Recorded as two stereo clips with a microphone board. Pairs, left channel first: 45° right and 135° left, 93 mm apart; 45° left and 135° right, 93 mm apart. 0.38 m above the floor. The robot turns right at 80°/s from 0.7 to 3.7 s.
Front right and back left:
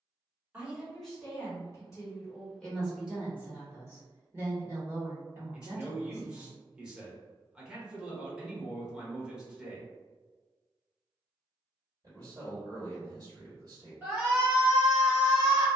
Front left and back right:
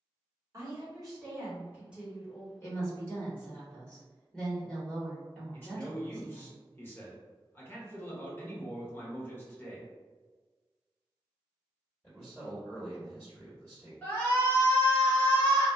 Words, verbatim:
I understand," continued Old It must be done, said Athos. Then, in a lower and more "It's gentle no voice to use," him, he said. "I can't fiddle about any more with my motives today." It was settled early in the history of the state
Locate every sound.
0.5 s a woman speaking: 160° right, 1.6 m; by 2.5 s 15° right, 1.6 m
2.6 s a woman speaking: 30° left, 1.2 m; by 6.5 s 115° left, 1.2 m
5.5 s a man speaking: 65° left, 0.8 m
12.0 s a man speaking: 110° left, 1.6 m
14.0 s a shout: 90° left, 1.3 m